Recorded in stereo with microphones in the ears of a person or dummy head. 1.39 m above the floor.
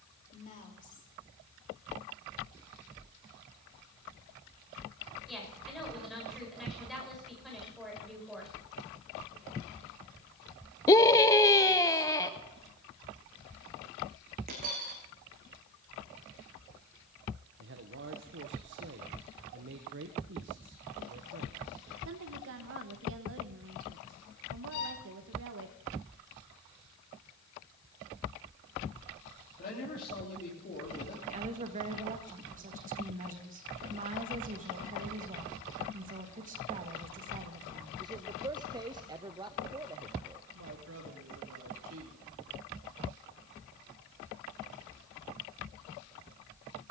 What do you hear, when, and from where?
0.3 s a woman speaking: 40° left (ahead or behind), 3.5 m
5.3 s a woman speaking: centre (ahead or behind), 6 m
10.9 s a scream: 20° left (ahead or behind), 0.6 m
14.5 s a dropped coin: 45° right (ahead or behind), 5 m
17.6 s a man speaking: 60° right (ahead or behind), 1.2 m
22.1 s a woman speaking: 70° right (ahead or behind), 1.1 m
24.7 s a violin: 60° left (ahead or behind), 7 m
29.6 s a man speaking: 50° left (ahead or behind), 3.5 m
31.3 s a woman speaking: 35° right (ahead or behind), 1.7 m
38.0 s a man speaking: 20° right (ahead or behind), 0.7 m
40.5 s a woman speaking: 75° right (ahead or behind), 3.5 m